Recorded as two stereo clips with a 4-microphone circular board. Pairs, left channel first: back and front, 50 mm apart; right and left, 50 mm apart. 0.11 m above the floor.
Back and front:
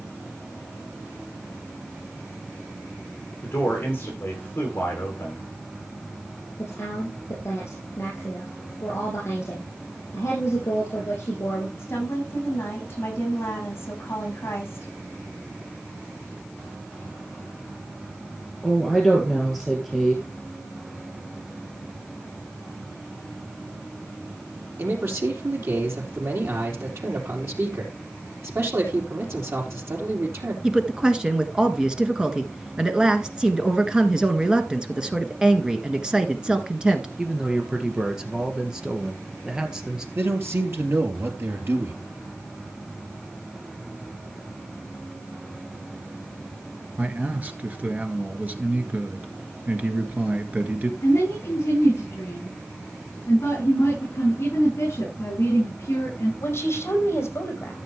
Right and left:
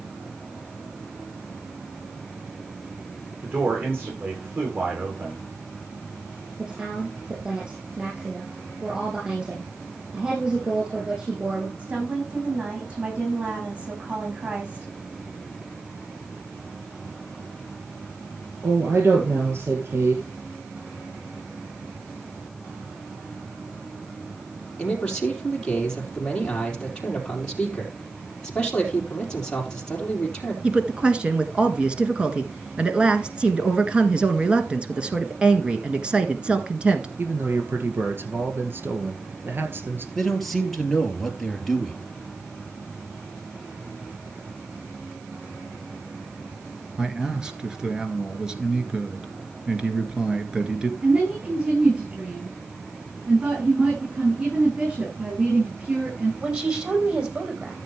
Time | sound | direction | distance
3.4 | a man speaking | 135° left | 8.5 m
6.6 | a woman speaking | 160° left | 5 m
11.8 | a woman speaking | 145° left | 9.5 m
18.6 | a woman speaking | 85° left | 2.5 m
24.8 | a man speaking | 15° right | 3.5 m
30.6 | a woman speaking | 55° left | 1.5 m
37.2 | a man speaking | 75° left | 1.9 m
40.1 | a man speaking | 5° right | 2.5 m
47.0 | a man speaking | 25° left | 1.7 m
51.0 | a woman speaking | 150° left | 6.5 m
56.4 | a woman speaking | 150° left | 4.5 m